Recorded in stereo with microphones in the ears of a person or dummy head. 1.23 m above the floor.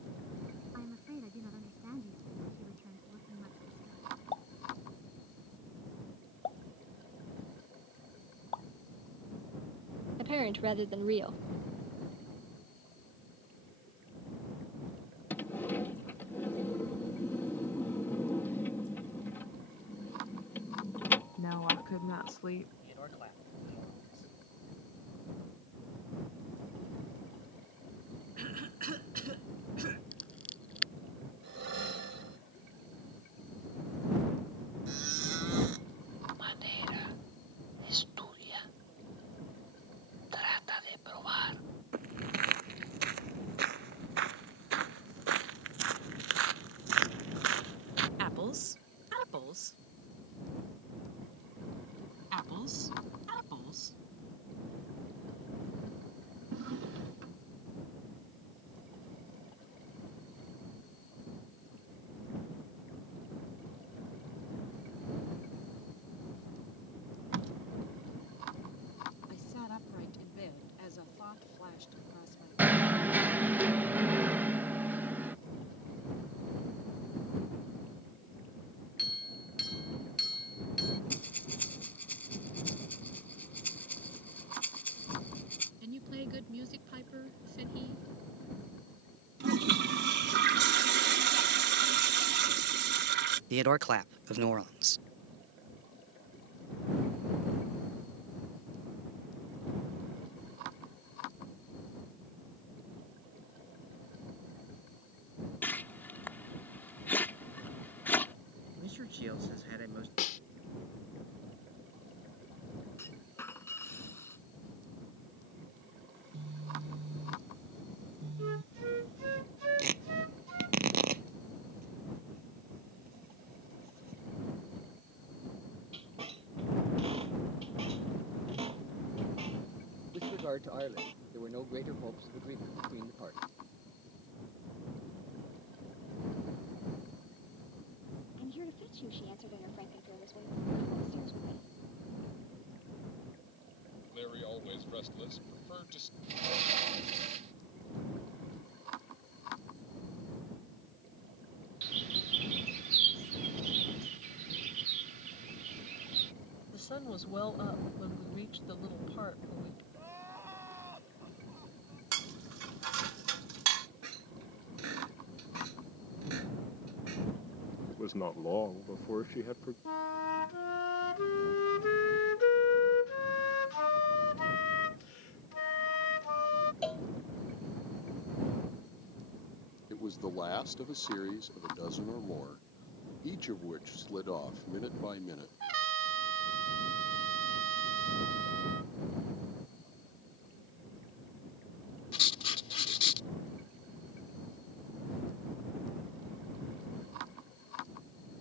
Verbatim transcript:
I am afraid I do not understand you, he returned, looking much disturbed. Apparent rather than real. No, I could not sleep. Or clap. Manera estudia. Trata de probar. Apples. Apples. Apples. Apples. As a thought flashed across my Can you play good music, Piper? Said he. Theodore Clapp of New Orleans. Mister Shields has had a most... With regard to Ireland, there were no greater hopes of agreement between the parties. I'm here to fetch you, she answered in her frank and fearless way. Come upstairs with me. Larry, always restless, preferred to... The sun was well up when we reached the little park where we... It was not long before she had forgotten. It was the last of a series of a dozen or more, each of which slid off minute by minute.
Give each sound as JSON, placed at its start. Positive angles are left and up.
{"t": 0.7, "sound": "a woman speaking", "side_deg": -20}
{"t": 4.3, "sound": "a pop", "side_deg": 25}
{"t": 10.2, "sound": "a woman speaking", "side_deg": -35}
{"t": 15.3, "sound": "a sliding door", "side_deg": 15}
{"t": 21.4, "sound": "a woman speaking", "side_deg": 80}
{"t": 22.8, "sound": "a man speaking", "side_deg": 30}
{"t": 28.4, "sound": "a cough", "side_deg": -50}
{"t": 30.1, "sound": "scissors", "side_deg": 5}
{"t": 31.4, "sound": "a whoosh", "side_deg": -70}
{"t": 34.9, "sound": "a squeak", "side_deg": -80}
{"t": 36.4, "sound": "whispering", "side_deg": -25}
{"t": 41.9, "sound": "footsteps", "side_deg": -50}
{"t": 48.2, "sound": "a woman speaking", "side_deg": -75}
{"t": 52.3, "sound": "a woman speaking", "side_deg": -75}
{"t": 56.5, "sound": "a drawer", "side_deg": -60}
{"t": 67.3, "sound": "tape being pulled", "side_deg": -70}
{"t": 69.3, "sound": "a woman speaking", "side_deg": 85}
{"t": 72.6, "sound": "knocking", "side_deg": -5}
{"t": 79.0, "sound": "a clink", "side_deg": 5}
{"t": 81.1, "sound": "breathing", "side_deg": 5}
{"t": 85.8, "sound": "a woman speaking", "side_deg": -50}
{"t": 89.4, "sound": "a toilet flushing", "side_deg": -60}
{"t": 93.5, "sound": "a man speaking", "side_deg": -70}
{"t": 105.6, "sound": "a whoosh", "side_deg": 5}
{"t": 108.8, "sound": "a man speaking", "side_deg": -65}
{"t": 110.2, "sound": "a snare drum", "side_deg": 50}
{"t": 113.0, "sound": "a clunk", "side_deg": 10}
{"t": 116.1, "sound": "a phone buzzing", "side_deg": -65}
{"t": 118.4, "sound": "a flute", "side_deg": -70}
{"t": 119.8, "sound": "tearing paper", "side_deg": -55}
{"t": 125.9, "sound": "a squeak", "side_deg": -35}
{"t": 130.1, "sound": "a man speaking", "side_deg": -20}
{"t": 138.4, "sound": "a woman speaking", "side_deg": 25}
{"t": 144.1, "sound": "a man speaking", "side_deg": 40}
{"t": 146.2, "sound": "a sliding door", "side_deg": -30}
{"t": 151.8, "sound": "a bird", "side_deg": -35}
{"t": 156.7, "sound": "a woman speaking", "side_deg": 25}
{"t": 159.9, "sound": "crying", "side_deg": -20}
{"t": 162.1, "sound": "dishes clattering", "side_deg": -85}
{"t": 163.8, "sound": "a squeak", "side_deg": -85}
{"t": 167.9, "sound": "a man speaking", "side_deg": 10}
{"t": 169.8, "sound": "a flute", "side_deg": 70}
{"t": 176.8, "sound": "a cowbell", "side_deg": 0}
{"t": 179.9, "sound": "a man speaking", "side_deg": 15}
{"t": 185.6, "sound": "a trumpet", "side_deg": -70}
{"t": 192.1, "sound": "writing", "side_deg": 35}